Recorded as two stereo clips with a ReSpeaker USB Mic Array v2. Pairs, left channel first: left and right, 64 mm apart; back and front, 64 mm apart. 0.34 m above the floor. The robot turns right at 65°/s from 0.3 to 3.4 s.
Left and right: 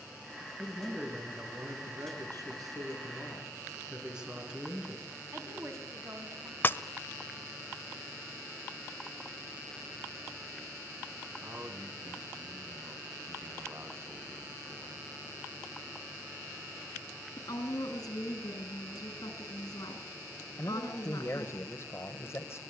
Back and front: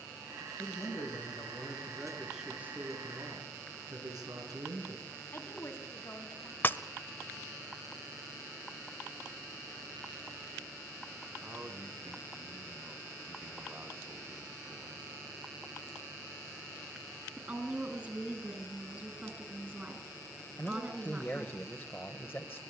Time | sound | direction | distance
0.6 | a man speaking | 165° left | 5.5 m
5.3 | a woman speaking | 125° right | 3.5 m
6.6 | breaking glass | 135° left | 0.7 m
11.4 | a man speaking | 50° right | 3 m
17.4 | a woman speaking | 70° left | 4 m
20.6 | a man speaking | 120° left | 1.2 m